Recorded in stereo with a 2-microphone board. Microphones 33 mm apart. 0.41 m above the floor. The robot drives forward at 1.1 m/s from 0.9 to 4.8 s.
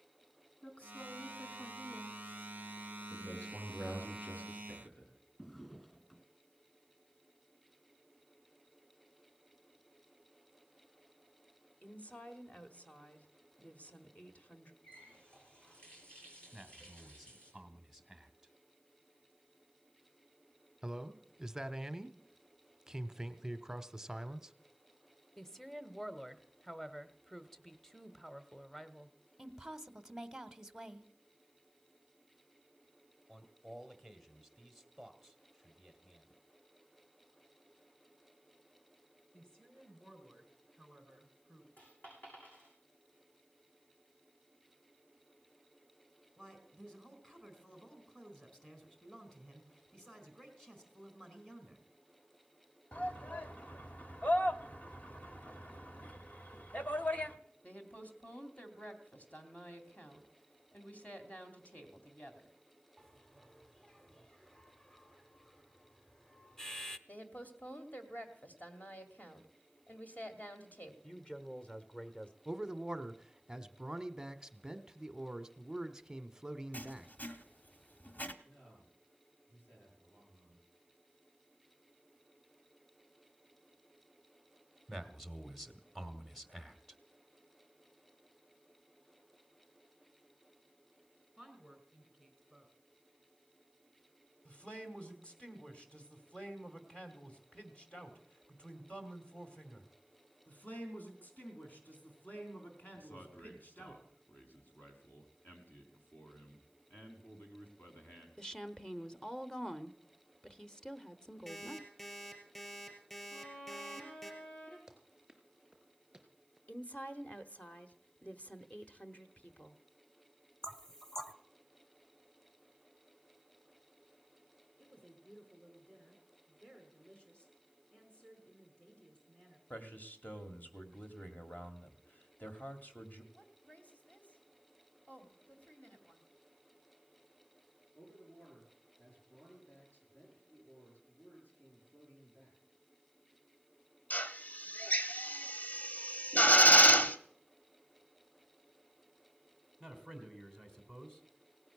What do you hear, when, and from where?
0.6 s a woman speaking: 50° left (ahead or behind), 3.5 m; by 2.5 s 70° left (ahead or behind), 3 m
3.1 s a man speaking: 60° left (ahead or behind), 6.5 m; by 5.1 s 75° left (ahead or behind), 6 m
5.4 s a drawer: 10° left (ahead or behind), 2 m
11.8 s a woman speaking: 45° left (ahead or behind), 1.7 m
14.8 s a running tap: 40° left (ahead or behind), 6 m
16.5 s a man speaking: centre (ahead or behind), 2.5 m
20.8 s a man speaking: 15° right (ahead or behind), 0.8 m
25.4 s a woman speaking: 10° left (ahead or behind), 0.9 m
29.4 s a woman speaking: 10° right (ahead or behind), 1.0 m
33.3 s a man speaking: 5° left (ahead or behind), 1.9 m
39.3 s a woman speaking: 20° left (ahead or behind), 5 m
41.8 s a dropped coin: 50° left (ahead or behind), 6.5 m
46.4 s a man speaking: 15° left (ahead or behind), 4 m
52.9 s a shout: 50° left (ahead or behind), 1.2 m
57.6 s a woman speaking: 45° left (ahead or behind), 2.5 m
63.0 s a bell: 15° left (ahead or behind), 0.8 m
67.1 s a woman speaking: 55° left (ahead or behind), 2.5 m
71.0 s a man speaking: 30° left (ahead or behind), 1.3 m
72.5 s a man speaking: 15° right (ahead or behind), 1.0 m
76.7 s writing: 60° left (ahead or behind), 1.0 m
78.4 s a man speaking: 75° left (ahead or behind), 9 m
84.9 s a man speaking: 5° left (ahead or behind), 1.5 m
91.4 s a woman speaking: 10° left (ahead or behind), 4 m
94.5 s a man speaking: 35° left (ahead or behind), 2.5 m
100.5 s a man speaking: 55° left (ahead or behind), 3.5 m
102.9 s a man speaking: 70° left (ahead or behind), 3 m
108.4 s a woman speaking: 15° left (ahead or behind), 0.8 m
111.5 s an alarm clock: 10° left (ahead or behind), 3.5 m
113.3 s a violin: 40° left (ahead or behind), 5.5 m
114.9 s running footsteps: 10° right (ahead or behind), 5 m
116.7 s a woman speaking: 45° left (ahead or behind), 1.1 m
120.6 s knocking: 10° left (ahead or behind), 0.9 m
124.8 s a woman speaking: 30° left (ahead or behind), 5 m
129.7 s a man speaking: 60° left (ahead or behind), 2 m
133.3 s a woman speaking: 45° left (ahead or behind), 2.5 m
137.9 s a man speaking: 65° left (ahead or behind), 7.5 m
144.1 s a drill: 55° left (ahead or behind), 0.8 m
149.8 s a man speaking: 20° left (ahead or behind), 3 m